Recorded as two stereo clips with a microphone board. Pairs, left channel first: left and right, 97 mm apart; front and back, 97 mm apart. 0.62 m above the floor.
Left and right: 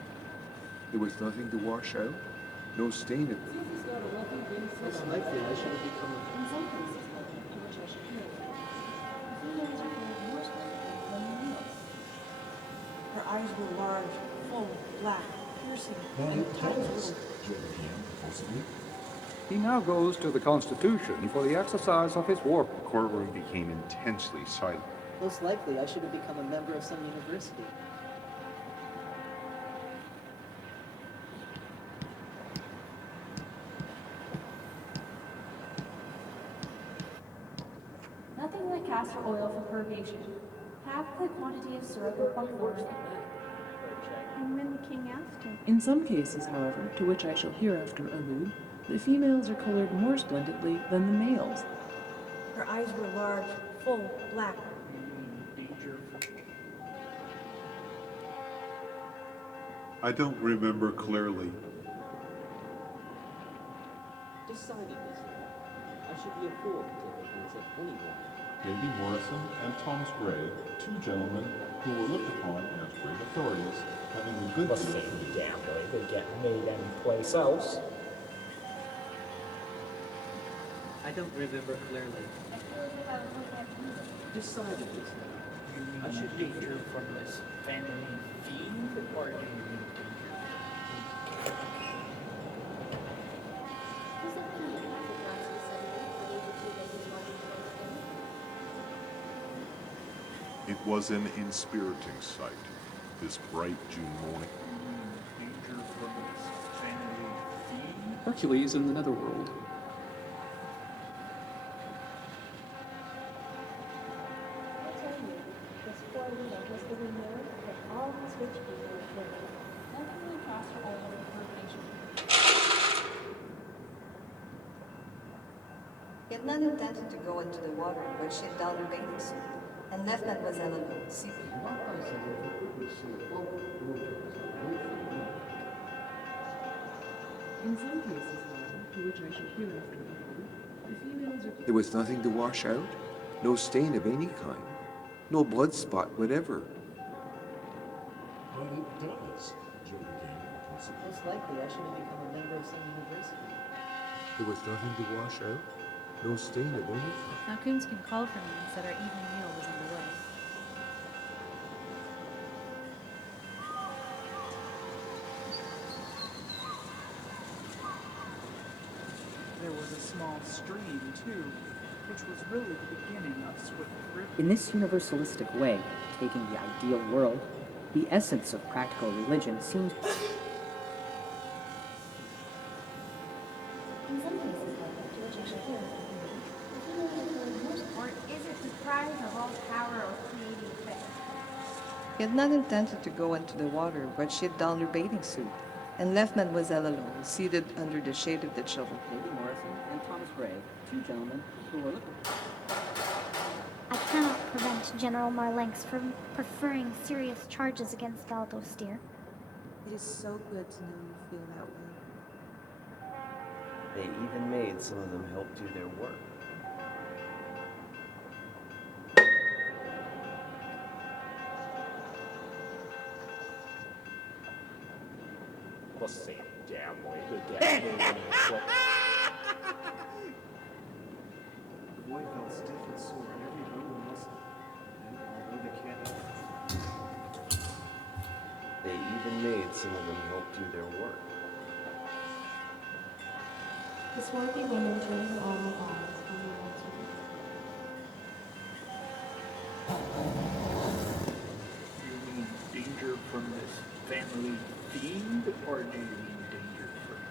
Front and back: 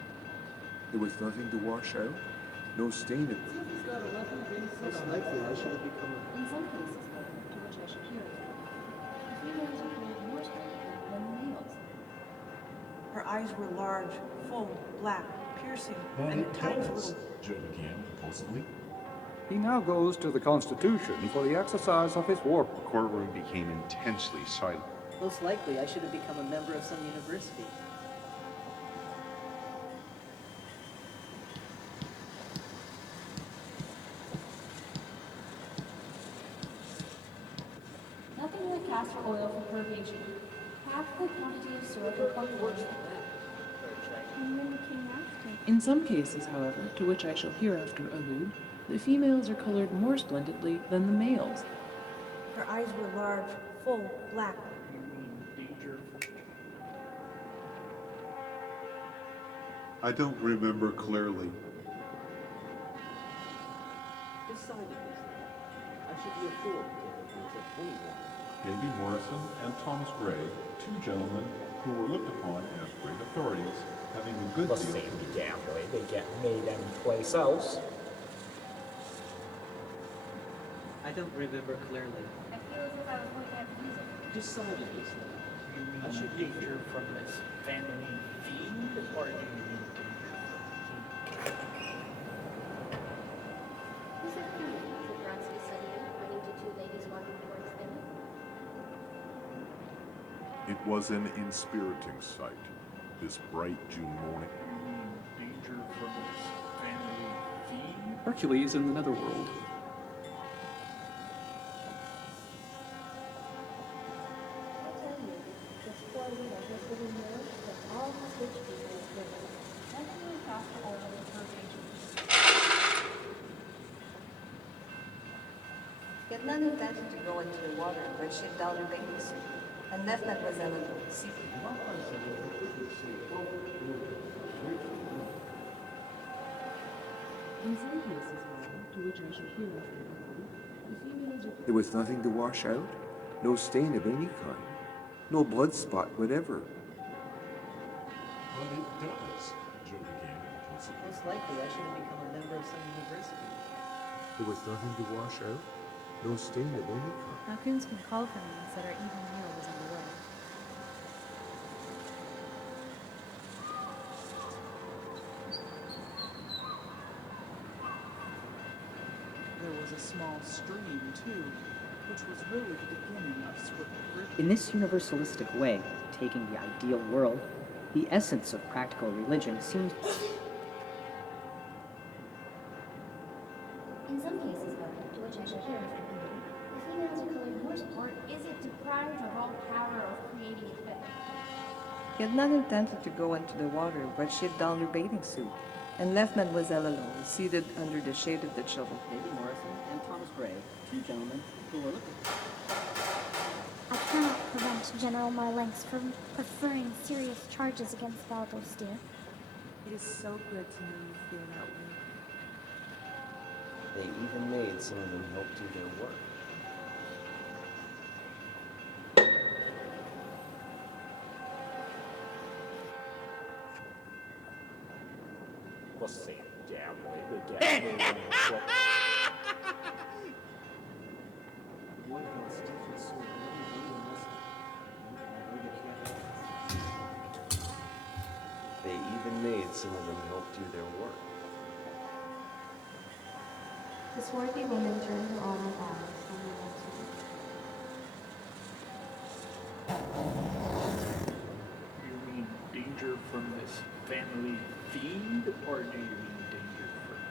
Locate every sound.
0.9 s a man speaking: 145° left, 0.7 m
3.5 s a man speaking: 95° right, 6 m
4.8 s a man speaking: 145° right, 6.5 m
6.3 s a woman speaking: 135° right, 4.5 m
13.1 s a woman speaking: 80° right, 1.7 m
16.1 s a man speaking: 95° right, 3.5 m
19.5 s a man speaking: 40° left, 0.6 m
22.8 s a man speaking: 75° left, 0.8 m
25.2 s a man speaking: 115° right, 1.3 m
31.6 s tapping: 155° right, 0.5 m
38.4 s a woman speaking: 155° right, 4.5 m
42.0 s a man speaking: 95° left, 1.9 m
44.4 s a woman speaking: 165° left, 0.9 m
45.7 s a woman speaking: 95° right, 0.8 m
52.5 s a woman speaking: 130° left, 2.0 m
54.8 s a man speaking: 140° right, 5 m
56.2 s a finger snap: 85° right, 1.2 m
60.0 s a man speaking: 140° right, 0.8 m
64.5 s a man speaking: 105° right, 1.7 m
68.6 s a man speaking: 70° left, 1.8 m
74.6 s a man speaking: 90° left, 2 m
81.0 s a man speaking: 60° left, 1.0 m
82.5 s a woman speaking: 125° right, 4 m
84.3 s a man speaking: 160° right, 7.5 m
85.7 s a man speaking: 110° left, 2.5 m
91.3 s a sliding door: 105° right, 3.5 m
94.2 s a woman speaking: 125° right, 9 m
100.7 s a man speaking: 15° right, 0.5 m
104.6 s a man speaking: 140° right, 3 m
108.3 s a man speaking: 115° left, 0.9 m
114.8 s a woman speaking: 140° right, 3 m
119.9 s a woman speaking: 75° left, 2.5 m
122.2 s crushing: 100° right, 1.0 m
126.3 s a woman speaking: 120° left, 2.5 m
131.4 s a man speaking: 120° right, 4 m
137.6 s a woman speaking: 160° left, 8.5 m
141.7 s a man speaking: 10° left, 0.6 m
148.5 s a man speaking: 90° right, 2.5 m
151.0 s a man speaking: 90° right, 1.7 m
154.4 s a man speaking: 55° left, 1.4 m
157.5 s a woman speaking: 170° left, 0.8 m
163.6 s a bird: 160° right, 5.5 m
169.6 s a woman speaking: 160° left, 1.2 m
174.4 s a man speaking: 65° right, 0.5 m
180.0 s a sneeze: straight behind, 2.5 m
184.1 s a woman speaking: 120° right, 3.5 m
187.9 s a woman speaking: 160° left, 4 m
192.2 s a woman speaking: 5° right, 0.5 m
199.1 s a man speaking: 135° right, 1.0 m
202.2 s a gunshot: 120° left, 2.0 m
203.9 s a woman speaking: 165° right, 0.7 m
209.8 s a woman speaking: 115° left, 1.0 m
213.9 s a man speaking: 25° left, 0.7 m
219.2 s a piano: straight behind, 0.8 m
225.9 s a man speaking: 135° left, 1.7 m
227.6 s laughter: 80° right, 0.7 m
232.0 s a man speaking: 160° left, 5 m
236.1 s footsteps: 110° right, 8.5 m; by 238.3 s 95° right, 11.5 m
238.8 s a man speaking: 60° right, 1.2 m
244.2 s a woman speaking: 95° right, 3.5 m
249.9 s a zipper: 85° left, 1.6 m
252.0 s a man speaking: 75° right, 1.0 m